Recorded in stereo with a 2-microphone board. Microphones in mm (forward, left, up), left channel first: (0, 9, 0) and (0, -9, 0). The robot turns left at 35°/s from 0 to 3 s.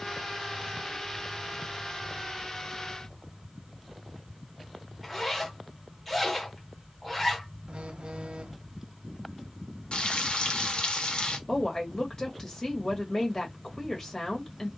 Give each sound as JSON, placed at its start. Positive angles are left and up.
{"t": 5.0, "sound": "a zipper", "side_deg": 5, "distance_m": 1.2}
{"t": 7.7, "sound": "a phone buzzing", "side_deg": -70, "distance_m": 0.6}
{"t": 9.9, "sound": "frying", "side_deg": 60, "distance_m": 1.1}
{"t": 11.5, "sound": "a woman speaking", "side_deg": 25, "distance_m": 1.9}